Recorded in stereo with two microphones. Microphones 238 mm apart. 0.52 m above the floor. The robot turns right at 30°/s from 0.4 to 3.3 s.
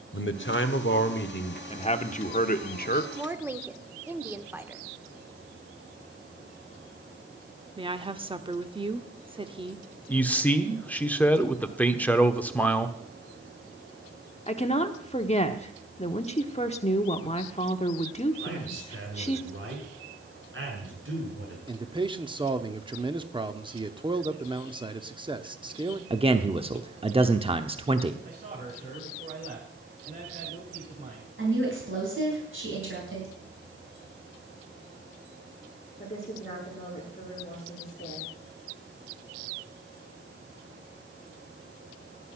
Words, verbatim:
When the time of our meeting. And haven't you heard it in church? Lord Lincoln, Indian fighter. May I have supper with you? Said he. You see, she said, with the faint shadow of a smile. I cannot forget that when she first knew what my father would do for us, she right and do what it. In the patient solving of tremendous problems, he had toiled up the mountainside of success, scaling. Again he whistled, a dozen times, twenty. I saw her, sir, before I left, and I've had no peace of mind. A new explosive? She interrupted. But this was not the moment for remorse and despair.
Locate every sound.
0.1 s a man speaking: 85° left, 1.2 m; by 1.6 s 120° left, 1.2 m
1.7 s a man speaking: 40° left, 0.9 m; by 3.0 s 80° left, 0.9 m
3.1 s a woman speaking: 10° right (ahead or behind), 1.1 m
7.8 s a woman speaking: 20° right (ahead or behind), 0.9 m
10.1 s a man speaking: 5° left (ahead or behind), 1.1 m
14.5 s a woman speaking: 30° left (ahead or behind), 1.2 m
18.4 s a man speaking: 55° right (ahead or behind), 7 m
21.7 s a man speaking: 20° right (ahead or behind), 0.9 m
26.1 s a man speaking: 25° right (ahead or behind), 0.8 m
28.2 s a man speaking: 30° right (ahead or behind), 8 m
31.4 s a woman speaking: 55° right (ahead or behind), 3.5 m
36.0 s a woman speaking: 25° left (ahead or behind), 5.5 m